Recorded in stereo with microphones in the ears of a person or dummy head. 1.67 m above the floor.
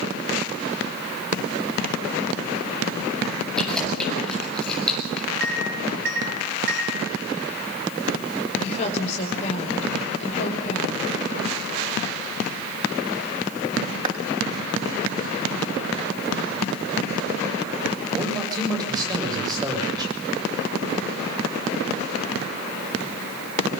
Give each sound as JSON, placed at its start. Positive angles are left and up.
{"t": 3.6, "sound": "keys jangling", "side_deg": 5, "distance_m": 8.5}
{"t": 5.4, "sound": "a microwave", "side_deg": -65, "distance_m": 8.0}
{"t": 8.6, "sound": "a woman speaking", "side_deg": 35, "distance_m": 5.5}
{"t": 14.1, "sound": "a clap", "side_deg": -35, "distance_m": 3.5}
{"t": 18.1, "sound": "a man speaking", "side_deg": -25, "distance_m": 8.0}